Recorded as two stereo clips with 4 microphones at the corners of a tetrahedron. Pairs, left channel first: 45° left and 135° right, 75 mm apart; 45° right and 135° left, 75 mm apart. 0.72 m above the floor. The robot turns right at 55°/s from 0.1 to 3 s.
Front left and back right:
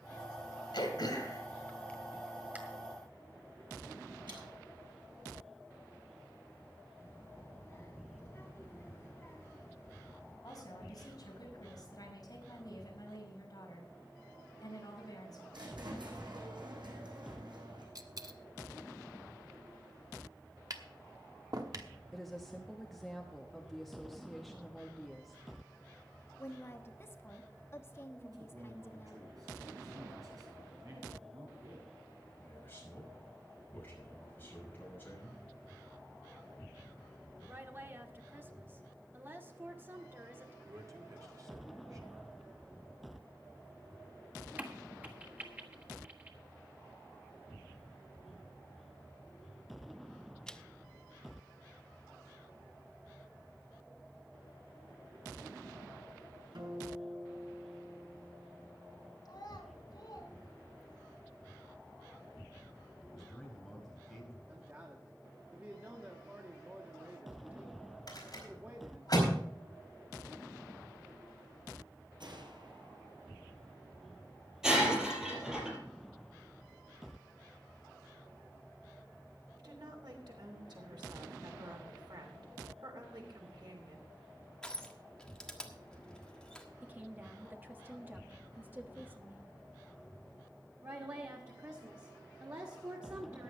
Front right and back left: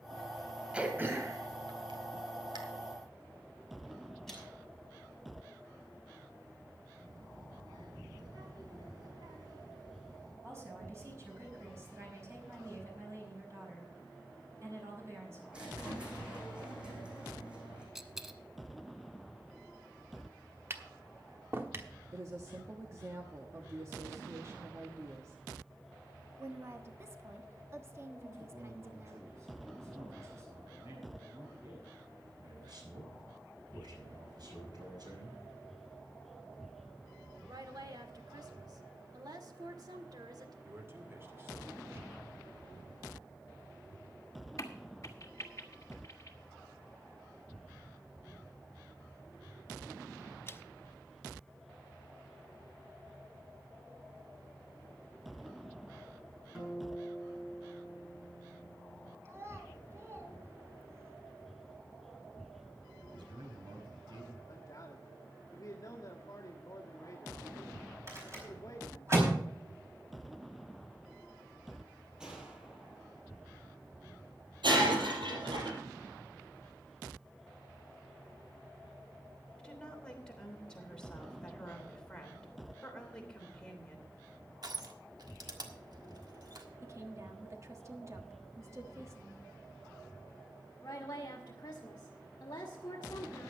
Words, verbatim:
Also, I beseech your good grace that I may take my leave of my lady your daughter, and in all the barons of It is a simple example of the association of ideas. When you arrived at this point, abstain from these kinds of matters. Right away after Christmas, unless Fort Sumter is at your two jump and stood facing him. Right away after Christmas, unless Fort Sumter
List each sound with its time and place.
0.7 s throat clearing: 55° left, 2.0 m; by 2.6 s 160° left, 2.0 m
4.3 s a man speaking: 130° right, 5.5 m
7.0 s a child speaking: 105° left, 4.5 m
10.4 s a woman speaking: 80° left, 4.5 m
15.5 s a squeak: 150° right, 4.5 m
17.9 s a dropped coin: 140° right, 1.0 m
20.7 s tapping: 170° right, 1.1 m
22.1 s a woman speaking: 130° left, 1.2 m
26.4 s a woman speaking: 90° left, 1.2 m
28.2 s a man speaking: 175° right, 8 m
32.4 s a man speaking: 110° left, 5.5 m
37.5 s a woman speaking: 165° left, 1.6 m
40.6 s a man speaking: 170° right, 2.5 m
44.6 s a crack: 75° right, 1.3 m
50.5 s a man speaking: 30° right, 0.6 m
56.5 s a guitar: 150° right, 5 m
59.2 s a child speaking: 80° left, 4 m
63.0 s a man speaking: 135° left, 4.5 m
64.5 s a man speaking: 75° right, 1.5 m
68.1 s a rattle: 80° left, 4.5 m
72.2 s a gunshot: 145° right, 2.5 m
74.6 s breaking glass: 145° left, 4 m
79.6 s a woman speaking: 125° right, 3 m
84.6 s crushing: 125° left, 1.5 m
86.8 s a woman speaking: 165° left, 1.4 m
90.8 s a woman speaking: 95° right, 1.8 m